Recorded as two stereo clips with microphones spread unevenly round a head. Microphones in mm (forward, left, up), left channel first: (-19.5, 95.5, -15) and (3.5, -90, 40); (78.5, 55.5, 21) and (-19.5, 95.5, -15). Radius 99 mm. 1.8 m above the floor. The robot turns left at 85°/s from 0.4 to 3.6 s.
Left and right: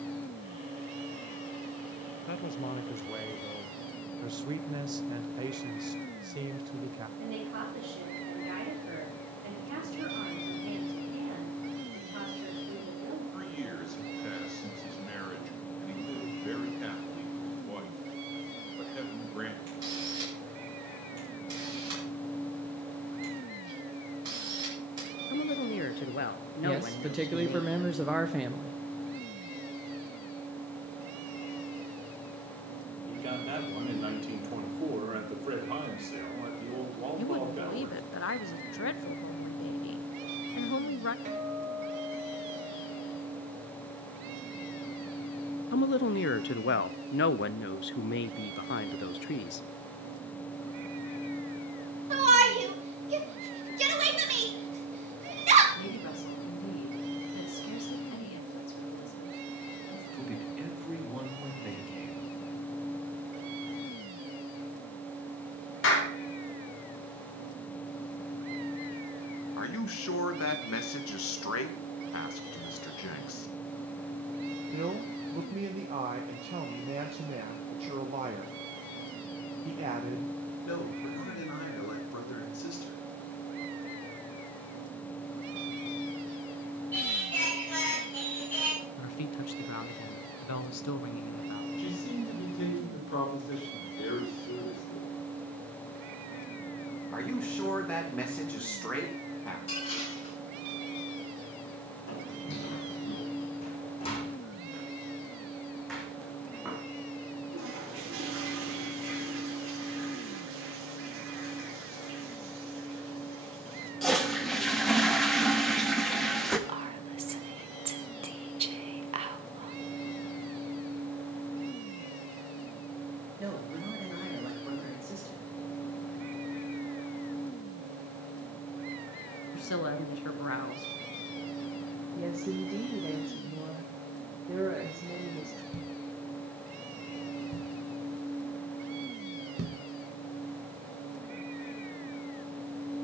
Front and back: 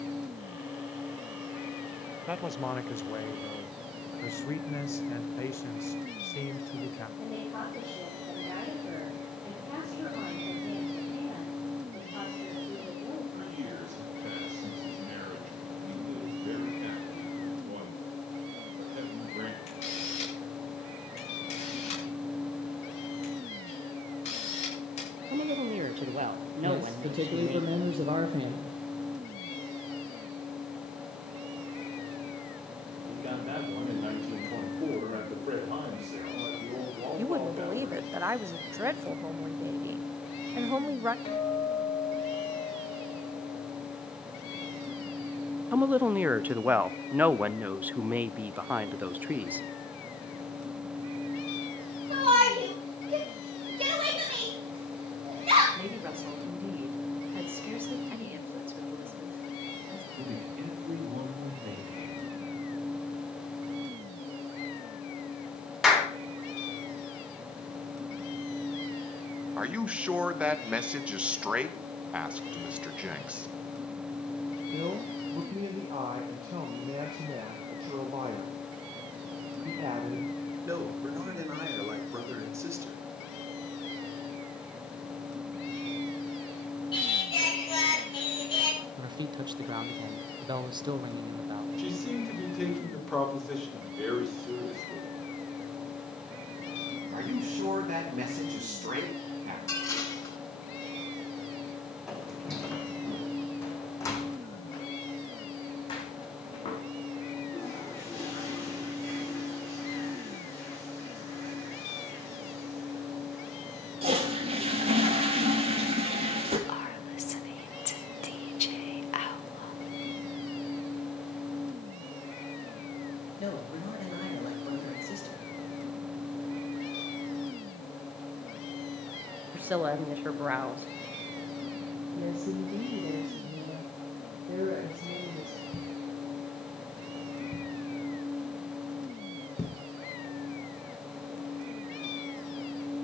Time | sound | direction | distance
2.3 | a man speaking | 65° left | 0.7 m
7.2 | a woman speaking | 105° right | 4 m
13.3 | a man speaking | 175° right | 3.5 m
19.7 | a camera shutter | 15° right | 9.5 m
25.3 | a woman speaking | 145° left | 0.7 m
26.6 | a man speaking | 150° right | 0.7 m
33.1 | a man speaking | 140° right | 4 m
37.2 | a woman speaking | 80° left | 0.6 m
41.2 | a guitar | 40° right | 3 m
45.7 | a woman speaking | 65° left | 0.6 m
52.1 | a shout | 135° right | 3.5 m
55.8 | a woman speaking | 85° left | 3.5 m
60.1 | a man speaking | 170° right | 3.5 m
65.8 | a clap | 65° left | 5 m
69.6 | a man speaking | 75° left | 1.8 m
74.7 | a man speaking | 130° right | 1.4 m
80.7 | a man speaking | 90° left | 4 m
86.9 | singing | 15° left | 7 m
89.0 | a man speaking | 105° left | 1.1 m
91.8 | a man speaking | 65° left | 6 m
97.1 | a man speaking | straight behind | 2.5 m
99.7 | dishes clattering | 35° left | 9.5 m
102.1 | footsteps | 65° left | 5 m
107.5 | a toilet flushing | 105° right | 4 m
114.0 | a toilet flushing | 155° right | 1.4 m
116.7 | whispering | 25° right | 1.5 m
123.4 | a man speaking | 5° right | 3.5 m
129.5 | a woman speaking | 80° left | 1.9 m
132.2 | a woman speaking | 155° right | 2.0 m
135.7 | a thud | 80° right | 2.5 m